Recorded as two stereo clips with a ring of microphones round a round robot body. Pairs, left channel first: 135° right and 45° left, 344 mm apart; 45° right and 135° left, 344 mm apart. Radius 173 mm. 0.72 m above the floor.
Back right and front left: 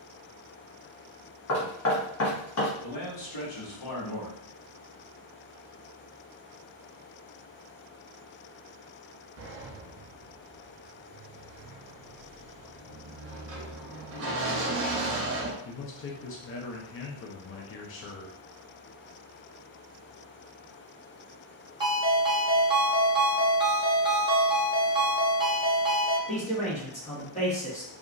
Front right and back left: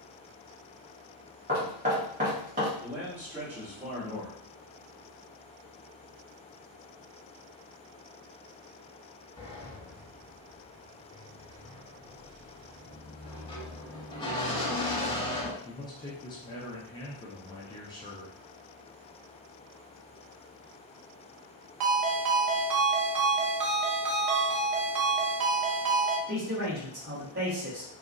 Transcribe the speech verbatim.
The land stretches far north. You must take this matter in hand for them, my dear sir. These arrangements are the basis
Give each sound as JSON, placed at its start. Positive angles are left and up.
{"t": 1.5, "sound": "knocking", "azimuth_deg": -165, "distance_m": 1.1}
{"t": 2.8, "sound": "a man speaking", "azimuth_deg": -140, "distance_m": 1.1}
{"t": 9.4, "sound": "a sliding door", "azimuth_deg": 20, "distance_m": 0.5}
{"t": 15.6, "sound": "a man speaking", "azimuth_deg": -115, "distance_m": 0.5}
{"t": 21.8, "sound": "a ringtone", "azimuth_deg": 120, "distance_m": 0.7}
{"t": 26.3, "sound": "a man speaking", "azimuth_deg": 170, "distance_m": 1.2}